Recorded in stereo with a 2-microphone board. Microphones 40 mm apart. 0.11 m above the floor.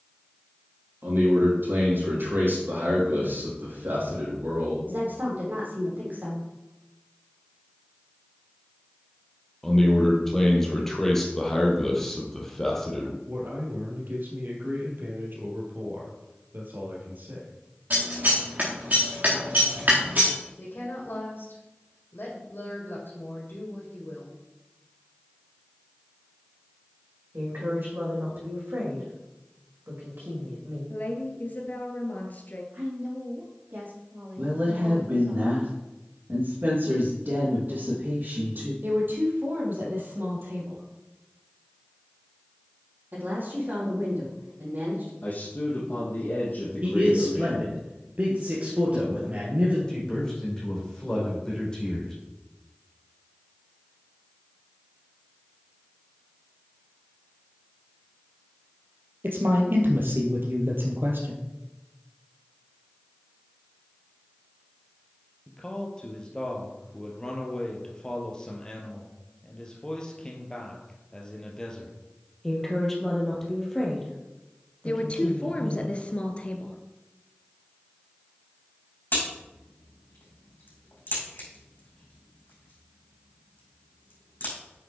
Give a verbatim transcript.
On the ordered planes retrace the hieroglyphs of the faceted world. Is that sant? It not seem to think so. On the ordered planes retrace the hieroglyphs of the faceted What I learned gives me a great advantage over Pilar. That's all I can say. They cannot last. Let Lord Luxmore do what he will. He encouraged mother not to be afraid, looking keenly at me. Lady Isabel remonstrates. I know, gasped Polly. Well, it had been sorry. that. And Spencer's dead of dissipation, too. There were two forms at this small table. At last you found a window and managed. I stood upon the edge of the he great is arena. Splendid. Big six-footer with magnificent. She burst into a flood of bitter tears. It's my intimacy with you that's in question. He called to his dog, who had run away to follow some animal, and his voice came back as in a desert. He encouraged mother not to be afraid. There were two forms at this small table.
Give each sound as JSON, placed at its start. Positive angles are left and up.
{"t": 1.0, "sound": "a man speaking", "side_deg": -65, "distance_m": 5.0}
{"t": 4.8, "sound": "a woman speaking", "side_deg": -55, "distance_m": 4.5}
{"t": 9.6, "sound": "a man speaking", "side_deg": 10, "distance_m": 3.0}
{"t": 13.3, "sound": "a man speaking", "side_deg": -60, "distance_m": 3.0}
{"t": 17.9, "sound": "scissors", "side_deg": -45, "distance_m": 4.0}
{"t": 20.6, "sound": "a woman speaking", "side_deg": 65, "distance_m": 5.0}
{"t": 27.3, "sound": "a woman speaking", "side_deg": -65, "distance_m": 5.5}
{"t": 30.9, "sound": "a woman speaking", "side_deg": 45, "distance_m": 2.0}
{"t": 32.7, "sound": "a woman speaking", "side_deg": -65, "distance_m": 5.0}
{"t": 34.4, "sound": "a woman speaking", "side_deg": -50, "distance_m": 4.0}
{"t": 38.8, "sound": "a woman speaking", "side_deg": -60, "distance_m": 3.0}
{"t": 43.1, "sound": "a woman speaking", "side_deg": -60, "distance_m": 5.0}
{"t": 45.2, "sound": "a man speaking", "side_deg": 45, "distance_m": 3.0}
{"t": 46.8, "sound": "a man speaking", "side_deg": -40, "distance_m": 2.5}
{"t": 49.9, "sound": "a man speaking", "side_deg": 20, "distance_m": 4.5}
{"t": 59.2, "sound": "a man speaking", "side_deg": -65, "distance_m": 2.5}
{"t": 65.5, "sound": "a man speaking", "side_deg": 20, "distance_m": 2.5}
{"t": 72.4, "sound": "a woman speaking", "side_deg": 5, "distance_m": 3.0}
{"t": 74.8, "sound": "a woman speaking", "side_deg": 30, "distance_m": 1.4}
{"t": 79.1, "sound": "a crack", "side_deg": 55, "distance_m": 5.5}